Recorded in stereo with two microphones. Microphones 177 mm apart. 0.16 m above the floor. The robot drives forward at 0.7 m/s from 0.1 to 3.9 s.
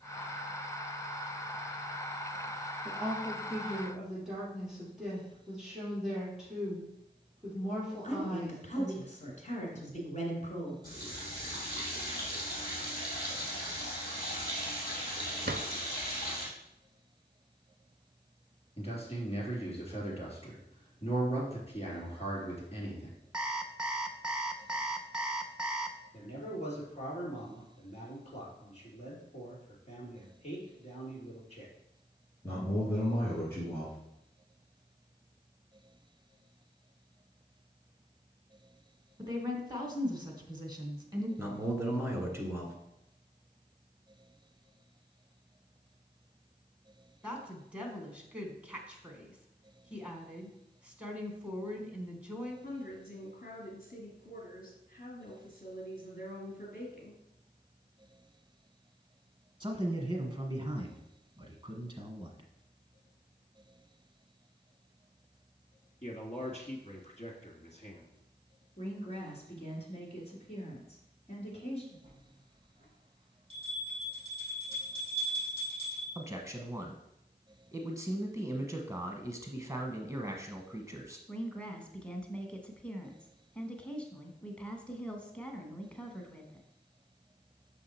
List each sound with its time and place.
2.9 s a woman speaking: 5° right (ahead or behind), 3.5 m
8.0 s a woman speaking: 40° left (ahead or behind), 2 m
10.8 s a running tap: 55° left (ahead or behind), 3 m
15.5 s a drawer: 65° right (ahead or behind), 0.5 m
18.8 s a man speaking: 35° left (ahead or behind), 3 m
23.3 s an alarm clock: 5° right (ahead or behind), 0.7 m
26.1 s a man speaking: 40° left (ahead or behind), 3.5 m
32.4 s a man speaking: 15° left (ahead or behind), 2.5 m
39.2 s a woman speaking: 25° right (ahead or behind), 1.4 m
41.4 s a man speaking: 15° right (ahead or behind), 1.6 m
47.2 s a woman speaking: 5° right (ahead or behind), 1.3 m
52.6 s a woman speaking: 50° left (ahead or behind), 2 m
59.6 s a man speaking: 25° right (ahead or behind), 1.2 m
66.0 s a man speaking: 40° left (ahead or behind), 1.8 m
68.8 s a woman speaking: 35° left (ahead or behind), 3 m
72.0 s a bell: 35° right (ahead or behind), 4 m
76.2 s a man speaking: 15° right (ahead or behind), 1.0 m
81.3 s a woman speaking: 5° left (ahead or behind), 1.0 m